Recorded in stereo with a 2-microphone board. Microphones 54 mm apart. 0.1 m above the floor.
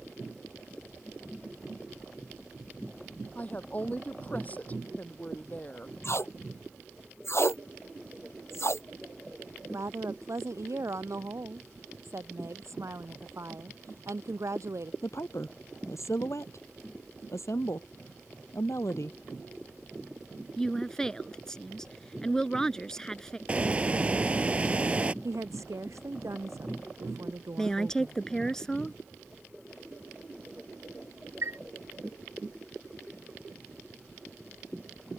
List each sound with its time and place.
3.4 s a woman speaking: 30° left (ahead or behind)
6.0 s tape being pulled: 55° left (ahead or behind)
9.7 s a woman speaking: 65° right (ahead or behind)
15.0 s a woman speaking: 65° left (ahead or behind)
20.6 s a woman speaking: 10° left (ahead or behind)
23.5 s a bird: 25° right (ahead or behind)
25.2 s a woman speaking: 70° right (ahead or behind)
27.6 s a woman speaking: 10° left (ahead or behind)
31.4 s a chime: 55° right (ahead or behind)